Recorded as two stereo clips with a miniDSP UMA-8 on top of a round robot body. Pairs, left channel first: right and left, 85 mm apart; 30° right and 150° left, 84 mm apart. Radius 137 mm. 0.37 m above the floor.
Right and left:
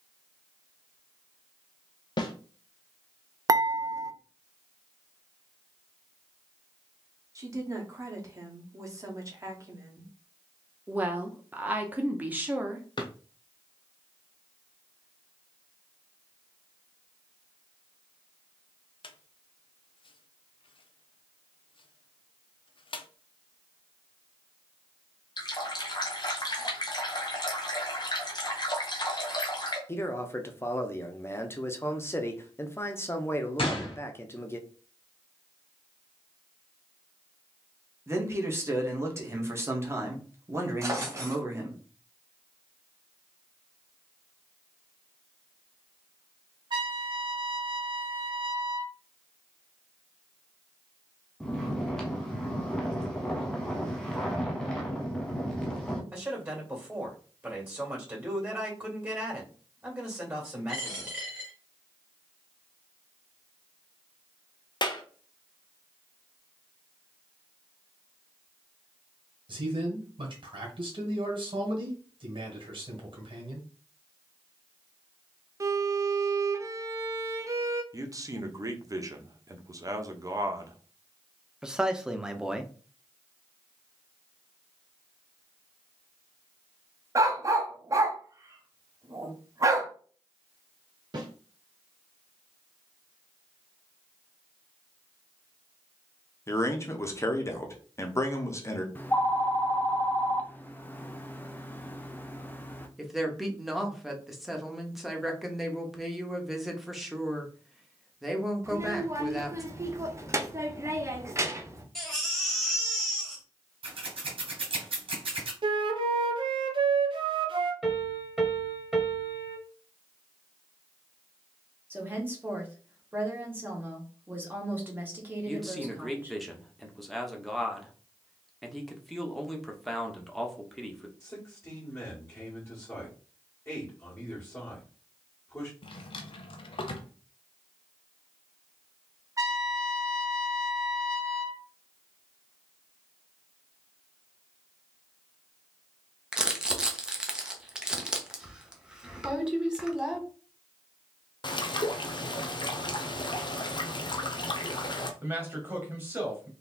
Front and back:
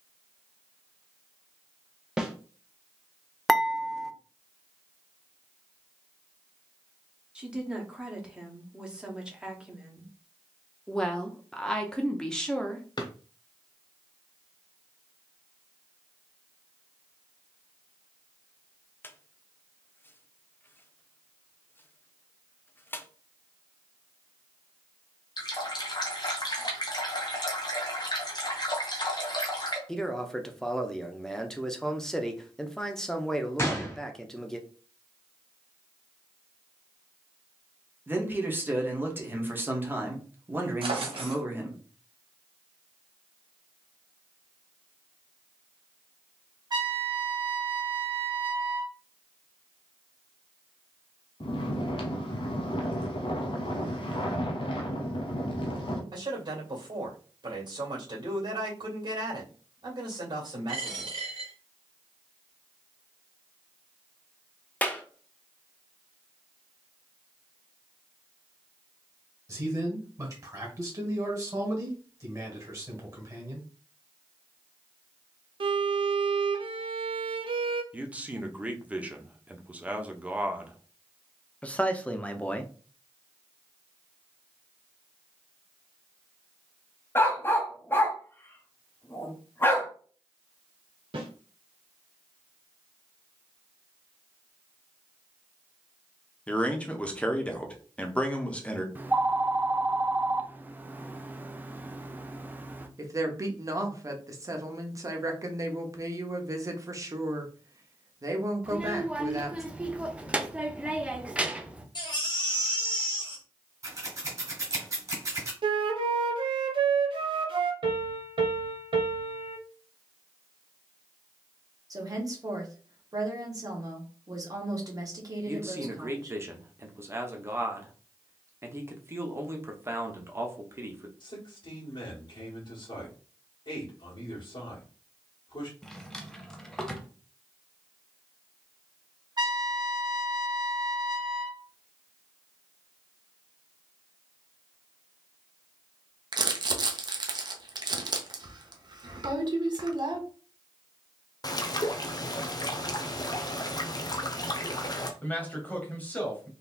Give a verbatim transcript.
She did not credit him with so much acumen. Well, I couldn't be sure. Peter offered to follow the young man to his home city and find some way to lure him back into McGill. Then Peter stood and looked at him for some time, wondering what had come over him. I should have done it before, but I had so much to do that I couldn't get at it. I'm gonna send off some messages. Is he then much practiced in the art of psalmody? Demanded her simple companion. He had seen a great vision and was as a god. Precisely, my boy. The arrangement was carried out, and Brigham was entered. If they're beaten off at the settlements, I reckon they will pay you a visit for sure. They won't go back without... You know why? Because peacocks don't lay eggs. So henceforth, Brother Anselmo was almost domesticated. He had seen a great vision, and was as a god, and he could feel only profound and awful pity for... Sixteen men came into sight, eight on either side, pushed... Why would you be so loud? The master cook himself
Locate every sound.
2.2 s a snare drum: 125° right, 0.6 m
3.5 s dishes clattering: 60° left, 0.6 m
7.3 s a woman speaking: 80° left, 1.5 m
10.9 s a woman speaking: 45° left, 0.8 m
13.0 s a drawer: 60° right, 0.9 m
19.0 s a squeak: 95° right, 0.5 m
25.4 s a running tap: 60° right, 1.3 m
29.9 s a man speaking: 110° right, 0.9 m
33.6 s a gunshot: 90° right, 2 m
38.1 s a man speaking: 110° left, 1.4 m
40.8 s a drawer: 145° left, 1.3 m
46.7 s a trumpet: 115° left, 1.6 m
51.4 s snoring: 5° right, 0.7 m
56.1 s a man speaking: 155° left, 2.5 m
60.7 s a dropped coin: 160° left, 1.7 m
64.8 s a clap: 100° right, 1.0 m
69.5 s a man speaking: 100° left, 2 m
75.6 s a violin: 145° left, 0.6 m
77.9 s a man speaking: 85° left, 1.0 m
81.6 s a man speaking: 20° left, 0.8 m
87.2 s a dog barking: 35° left, 0.8 m
91.1 s a snare drum: 130° left, 1.6 m
96.5 s a man speaking: 95° right, 1.1 m
99.0 s a phone ringing: 150° right, 0.7 m
103.0 s a woman speaking: straight behind, 1.1 m
108.6 s a child speaking: 85° left, 1.0 m
112.0 s a baby crying: 5° right, 1.5 m
113.8 s scissors: 95° left, 2 m
115.6 s a flute: 120° left, 0.5 m
117.8 s a piano: 175° left, 1.4 m
121.9 s a woman speaking: 150° left, 1.8 m
125.5 s a man speaking: 175° right, 1.0 m
131.2 s a man speaking: 30° right, 1.9 m
135.8 s a drawer: 115° right, 0.5 m
139.4 s a trumpet: 135° left, 1.8 m
146.3 s crumpling: 170° left, 0.9 m
151.4 s a bird: 65° right, 0.7 m
155.2 s a man speaking: 35° left, 1.6 m